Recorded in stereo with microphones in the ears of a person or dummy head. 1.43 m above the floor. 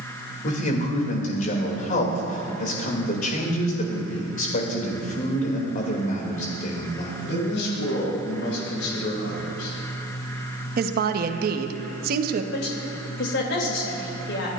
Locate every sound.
0.4 s a man speaking: 45° left (ahead or behind), 2.5 m
7.2 s a man speaking: 75° left (ahead or behind), 4 m
10.8 s a woman speaking: 55° right (ahead or behind), 1.0 m
12.5 s a woman speaking: 70° left (ahead or behind), 2.5 m